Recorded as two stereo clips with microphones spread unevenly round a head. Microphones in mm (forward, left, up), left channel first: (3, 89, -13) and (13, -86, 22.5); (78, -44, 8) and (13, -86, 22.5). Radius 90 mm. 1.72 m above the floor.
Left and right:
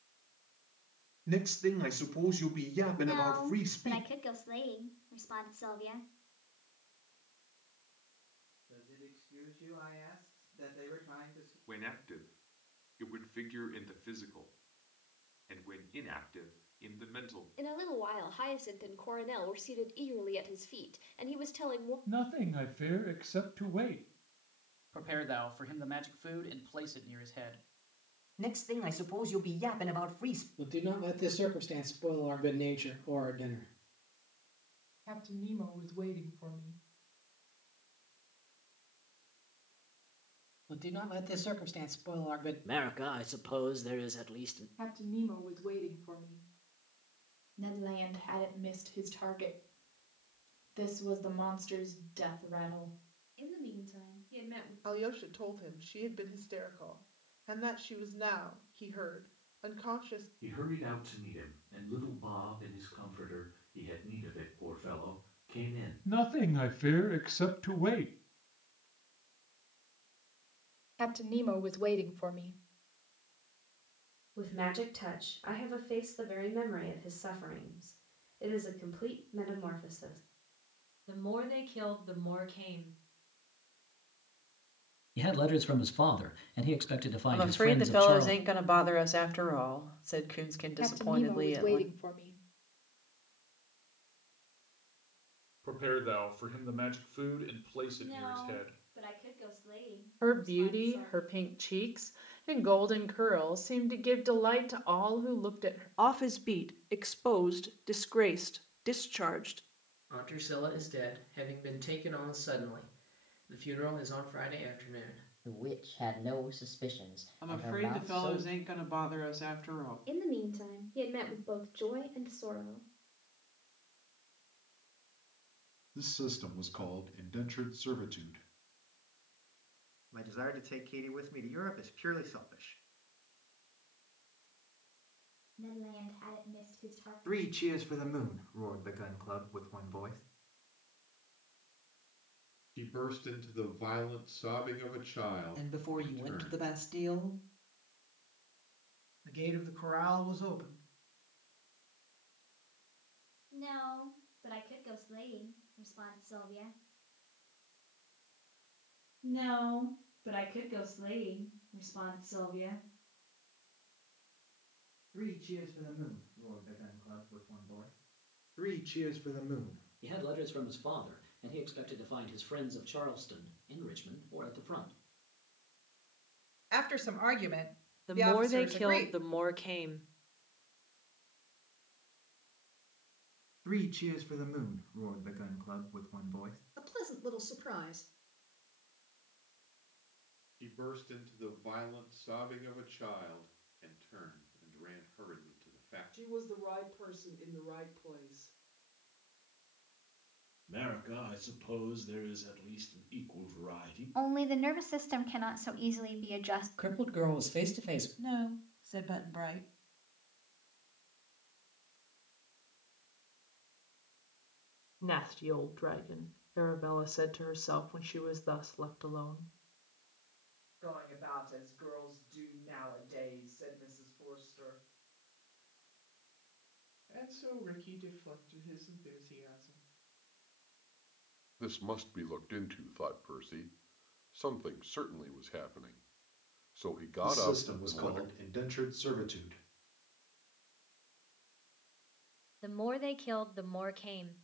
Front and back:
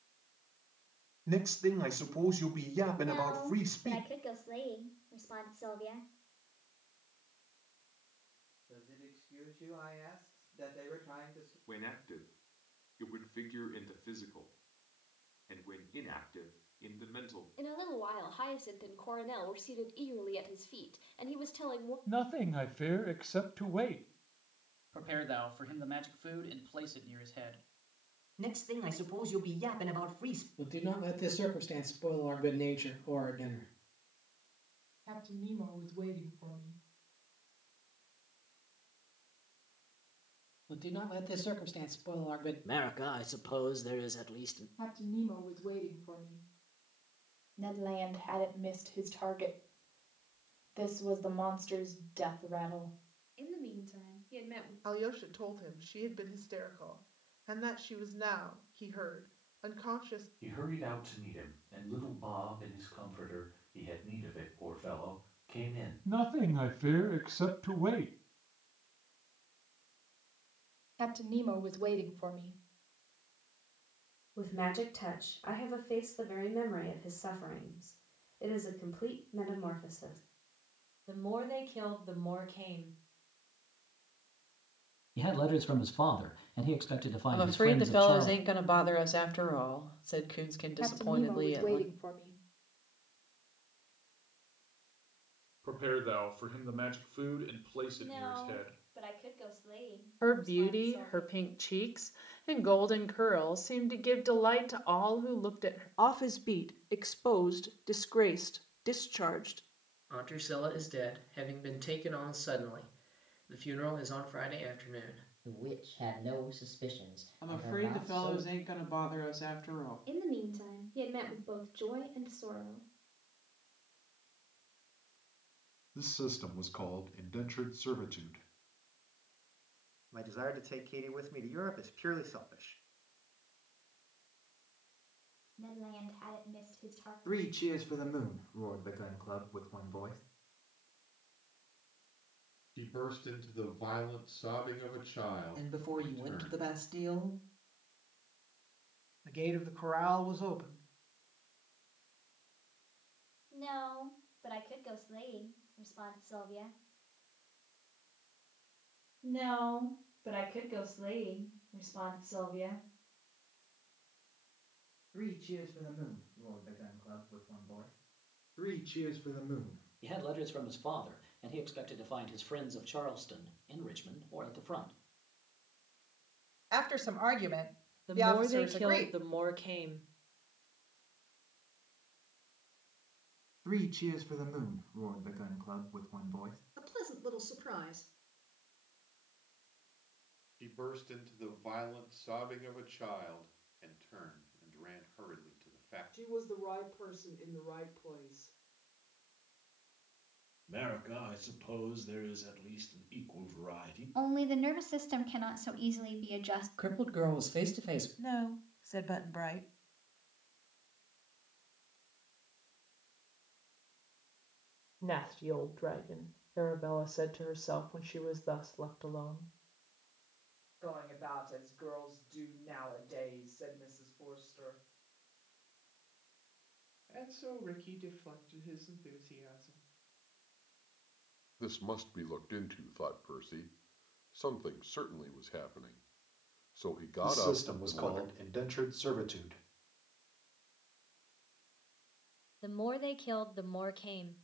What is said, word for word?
Next thing, I suppose you'll be yapping about Well, free then I speech. could go sledding, responded Sylvia. Does it excuse you, I asks, that they were trying to. When active, it would figure in the physical, and when inactive, in the mental. In a little while, Hyacinth and Coronel were seated eagerly at his feet, and he was telling Nothing, I fear, except to wait. Prepare thou for him the magic food, and place it near his head. Next thing, I suppose you'll be yapping about free speech. But do not let this circumstance spoil our good nature or our dinner. Captain Nemo was waiting for me. But do not let this circumstance spoil our good... America, I suppose there is at least... Captain Nemo was waiting for me. Ned Land hadn't missed his target. This was the monster's death rattle. In the meantime, he had met with... Alyosha told him she had been hysterical, and that she was now, he heard, unconscious. He hurried out to meet him, and little Bob and his comforter, he had need of it, poor fellow, came in. Nothing, I fear, except to wait. Captain Nemo was waiting for me. With magic touch, I have effaced the very memory of his sufferings. It is a complete metamorphosis. The more they killed, the more came. He had letters from his father, and he expected to find I'm his friends. I'm afraid the fellows ain't going to bother us after all, said Coonskin disappointedly. Captain Nemo was waiting for me. Prepare thou for him the magic food and place it no, near his head. But I could go sledding. Her beauty, her pink cheeks, and golden curls seemed to give delight to all who looked at her. Off his beat, exposed, disgraced, discharged. Aunt Drusilla is dead, having been taken on suddenly. The funeral is on Friday afternoon. The witch had no suspicions. I'm afraid the fellows so... ain't gonna bother us after all. In the meantime, he had met with both joy and sorrow. This system was called indentured servitude. My desire to take Katie with me to Europe is purely selfish. Ned Land hadn't missed his target. Three cheers for the moon, roared the gun club with one voice. He burst into the violent sobbing of a child. And before you went to the Bastille, the gate of the corral was open. No, but I could go sledding, responded Sylvia. No, but I could go sledding, responded Sylvia. Three cheers for the moon, roared the gun club with one voice. Three cheers for the moon. He had letters from his father, and he expected to find his friends of Charleston in Richmond or at the front. After some argument, the, the more they killed, agreed. The more came. Three cheers for the moon, roared the gun club with one voice. A pleasant little surprise. He burst into the violent sobbing of a child and turned and ran hurriedly to the factory. She was the right person in the right place. America, I suppose there is at least an equal variety. Only the nervous system cannot so easily be adjusted. Crippled girl was face to face. No, said Button Bright. Nasty old dragon, Arabella said to herself when she was thus left alone. Going about as girls do nowadays, said Missus Forster. And so Ricky deflected his enthusiasm. This must be looked into, thought Percy. Something certainly was happening. So he got up. The system was called indentured servitude. The more they killed, the more came.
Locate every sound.
1.3 s a man speaking: 105° right, 1.6 m
3.0 s a woman speaking: 95° left, 0.7 m
8.7 s a man speaking: 70° right, 6.5 m
11.7 s a man speaking: straight ahead, 2.5 m
17.6 s a woman speaking: 40° left, 0.9 m
22.1 s a man speaking: 50° right, 0.7 m
24.9 s a man speaking: 155° right, 1.2 m
28.4 s a man speaking: 165° right, 1.7 m
30.6 s a man speaking: 15° right, 3.5 m
35.1 s a woman speaking: 155° right, 1.8 m
40.7 s a man speaking: 15° left, 1.2 m
42.6 s a man speaking: 10° right, 0.6 m
44.8 s a woman speaking: 10° left, 2 m
47.6 s a woman speaking: 80° right, 7 m
53.4 s a woman speaking: 70° right, 6.5 m
54.8 s a woman speaking: 145° right, 1.0 m
60.4 s a man speaking: 65° right, 6 m
66.0 s a man speaking: 155° left, 0.8 m
71.0 s a woman speaking: 170° right, 0.9 m
74.4 s a woman speaking: 25° right, 6 m
81.1 s a woman speaking: 90° right, 6 m
85.2 s a man speaking: 60° left, 1.0 m
87.3 s a woman speaking: 15° left, 1.0 m
90.8 s a woman speaking: 80° left, 0.7 m
95.6 s a man speaking: 145° right, 2.5 m
98.0 s a woman speaking: 60° right, 7 m
100.2 s a woman speaking: 20° right, 1.0 m
106.0 s a woman speaking: 5° right, 0.7 m
110.1 s a man speaking: 55° right, 4.5 m
115.5 s a man speaking: 165° right, 1.7 m
117.4 s a woman speaking: 5° right, 2.5 m
120.1 s a woman speaking: 165° right, 1.2 m
126.0 s a man speaking: 25° right, 2 m
130.1 s a man speaking: 95° right, 1.9 m
135.6 s a woman speaking: 55° right, 3.5 m
137.2 s a man speaking: 5° left, 3 m
142.8 s a man speaking: 25° left, 3.5 m
145.6 s a woman speaking: 140° right, 1.6 m
149.2 s a man speaking: 75° right, 2.5 m
153.5 s a woman speaking: 45° right, 7.5 m
159.2 s a woman speaking: 80° right, 6.5 m
165.1 s a man speaking: 50° right, 5.5 m
168.6 s a man speaking: 30° left, 4 m
170.0 s a man speaking: 60° right, 5.5 m
176.7 s a woman speaking: 120° right, 1.4 m
178.1 s a woman speaking: 175° right, 0.5 m
183.7 s a man speaking: 110° right, 1.7 m
186.8 s a woman speaking: 150° right, 2 m
190.6 s a man speaking: 65° right, 5 m
196.1 s a woman speaking: 25° right, 6 m
200.7 s a man speaking: 80° right, 5.5 m
204.2 s a woman speaking: 165° right, 0.9 m
206.8 s a woman speaking: 140° right, 0.9 m
208.2 s a woman speaking: 20° right, 1.1 m
215.0 s a woman speaking: 95° left, 0.7 m
220.8 s a woman speaking: 60° right, 7.5 m
227.1 s a woman speaking: 75° right, 5.5 m
231.6 s a man speaking: 5° right, 0.9 m
237.2 s a man speaking: 70° right, 7 m
242.6 s a woman speaking: 10° left, 0.6 m